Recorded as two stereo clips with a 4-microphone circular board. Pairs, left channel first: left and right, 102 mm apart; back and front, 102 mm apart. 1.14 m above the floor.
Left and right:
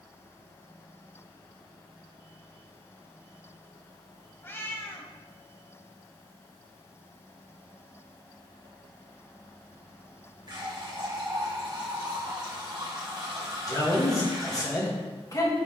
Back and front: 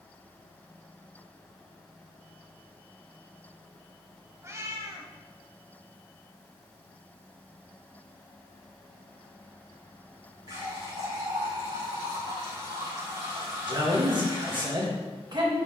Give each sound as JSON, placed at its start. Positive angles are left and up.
{"t": 4.4, "sound": "a cat meowing", "azimuth_deg": 40, "distance_m": 1.1}
{"t": 10.5, "sound": "a running tap", "azimuth_deg": -50, "distance_m": 3.0}
{"t": 13.7, "sound": "a man speaking", "azimuth_deg": 35, "distance_m": 1.8}